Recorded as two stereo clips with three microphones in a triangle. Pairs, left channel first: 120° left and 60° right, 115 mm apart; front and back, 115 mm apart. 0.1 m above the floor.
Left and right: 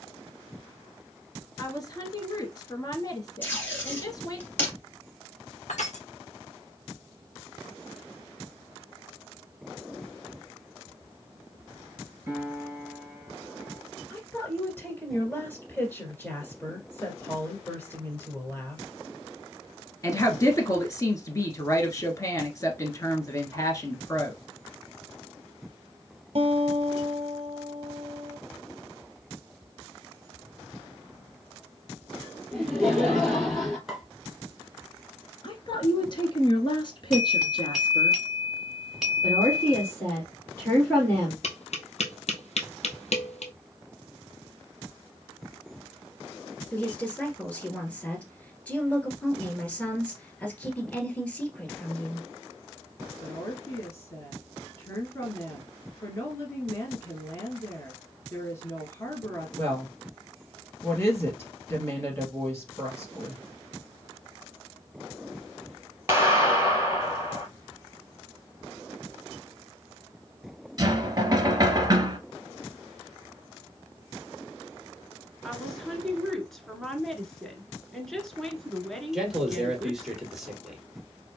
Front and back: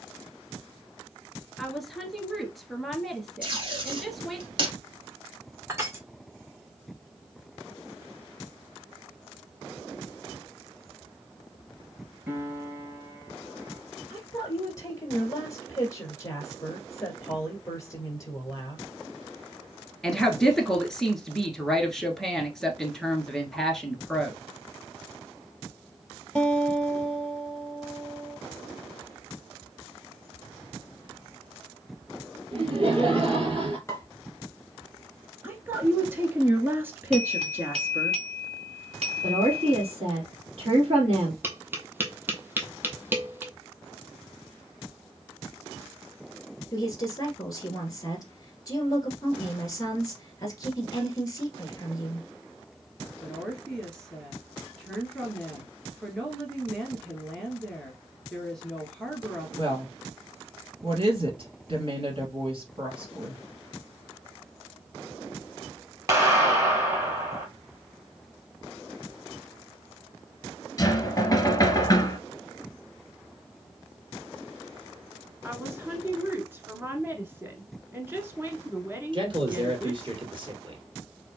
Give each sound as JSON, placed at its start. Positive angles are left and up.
{"t": 1.6, "sound": "a woman speaking", "azimuth_deg": 90, "distance_m": 1.3}
{"t": 3.4, "sound": "tape being pulled", "azimuth_deg": -175, "distance_m": 2.0}
{"t": 5.7, "sound": "crushing", "azimuth_deg": 115, "distance_m": 1.3}
{"t": 12.3, "sound": "a piano", "azimuth_deg": -125, "distance_m": 2.0}
{"t": 14.1, "sound": "a woman speaking", "azimuth_deg": 55, "distance_m": 2.0}
{"t": 20.0, "sound": "a woman speaking", "azimuth_deg": 85, "distance_m": 1.3}
{"t": 26.4, "sound": "a guitar", "azimuth_deg": -85, "distance_m": 0.8}
{"t": 32.5, "sound": "laughter", "azimuth_deg": -155, "distance_m": 2.0}
{"t": 33.9, "sound": "a pop", "azimuth_deg": 25, "distance_m": 1.6}
{"t": 35.4, "sound": "a woman speaking", "azimuth_deg": 120, "distance_m": 1.4}
{"t": 37.1, "sound": "a bell", "azimuth_deg": -150, "distance_m": 2.0}
{"t": 39.2, "sound": "a woman speaking", "azimuth_deg": -175, "distance_m": 1.8}
{"t": 41.4, "sound": "tapping", "azimuth_deg": 110, "distance_m": 0.9}
{"t": 46.7, "sound": "a woman speaking", "azimuth_deg": 45, "distance_m": 1.6}
{"t": 53.2, "sound": "a woman speaking", "azimuth_deg": 85, "distance_m": 1.5}
{"t": 59.6, "sound": "a woman speaking", "azimuth_deg": 180, "distance_m": 2.5}
{"t": 66.1, "sound": "a clap", "azimuth_deg": -125, "distance_m": 2.5}
{"t": 70.8, "sound": "knocking", "azimuth_deg": -35, "distance_m": 0.9}
{"t": 75.4, "sound": "a woman speaking", "azimuth_deg": -155, "distance_m": 1.2}
{"t": 79.1, "sound": "a man speaking", "azimuth_deg": -145, "distance_m": 2.0}